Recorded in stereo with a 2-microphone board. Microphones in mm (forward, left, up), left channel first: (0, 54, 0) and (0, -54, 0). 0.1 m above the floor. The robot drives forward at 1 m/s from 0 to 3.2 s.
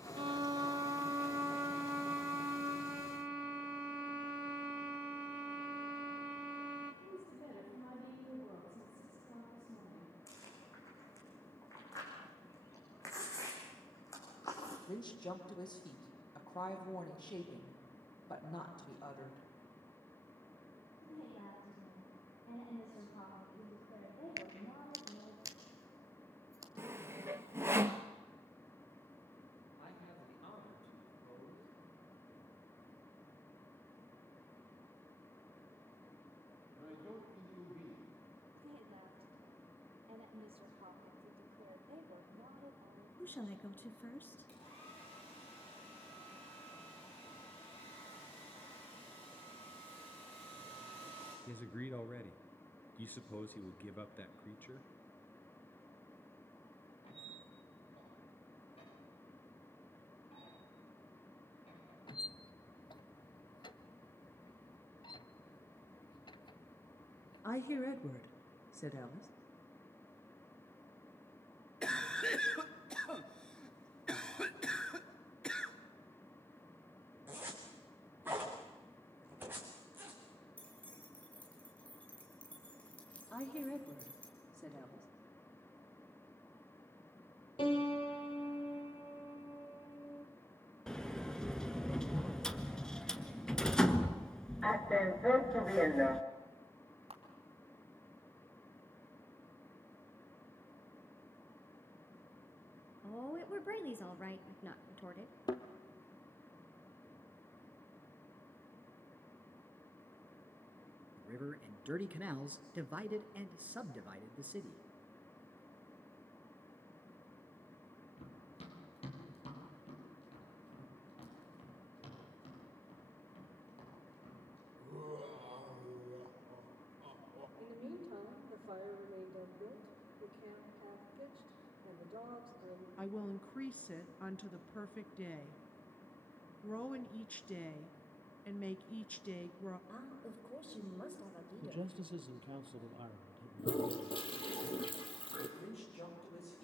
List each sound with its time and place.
0.2 s a violin: 50° right (ahead or behind), 1.1 m; by 6.9 s 10° right (ahead or behind), 4 m
7.0 s a woman speaking: 45° left (ahead or behind), 8.5 m
10.3 s chewing: 30° left (ahead or behind), 6.5 m
14.9 s a woman speaking: 45° left (ahead or behind), 5 m
21.0 s a woman speaking: 70° left (ahead or behind), 8 m
24.4 s a crack: 30° right (ahead or behind), 1.7 m
26.8 s sawing: 25° right (ahead or behind), 1.2 m
29.8 s a man speaking: 80° left, 9.5 m
36.8 s a man speaking: 10° left (ahead or behind), 8.5 m
38.5 s a woman speaking: 60° right (ahead or behind), 4.5 m
43.2 s a woman speaking: 20° left (ahead or behind), 1.5 m
44.5 s a hair dryer: 70° left (ahead or behind), 9.5 m
51.5 s a man speaking: 20° left (ahead or behind), 1.2 m
57.0 s a squeak: 65° left (ahead or behind), 9.5 m
62.1 s a squeak: 45° left (ahead or behind), 0.7 m
67.4 s a woman speaking: 25° left (ahead or behind), 1.3 m
71.8 s a cough: 10° left (ahead or behind), 1.5 m
77.3 s a zipper: 20° right (ahead or behind), 5 m
80.6 s keys jangling: 10° left (ahead or behind), 4 m
83.3 s a woman speaking: 15° left (ahead or behind), 3.5 m
87.6 s a piano: 55° left (ahead or behind), 3.5 m
90.9 s a sliding door: 5° left (ahead or behind), 1.3 m
97.1 s a camera shutter: 70° right (ahead or behind), 3.5 m
103.0 s a woman speaking: 20° left (ahead or behind), 1.4 m
105.5 s a thud: 40° left (ahead or behind), 1.5 m
111.2 s a man speaking: 15° right (ahead or behind), 1.3 m
118.2 s running footsteps: 70° left (ahead or behind), 6 m; by 124.7 s 65° left (ahead or behind), 11 m
124.8 s laughter: 65° right (ahead or behind), 3.5 m
127.6 s a woman speaking: 55° right (ahead or behind), 6 m
133.0 s a woman speaking: 15° left (ahead or behind), 1.1 m
139.9 s a woman speaking: 15° left (ahead or behind), 4 m
141.6 s a man speaking: 55° right (ahead or behind), 1.9 m
143.6 s a toilet flushing: 55° left (ahead or behind), 4 m
145.6 s a woman speaking: 75° left (ahead or behind), 9 m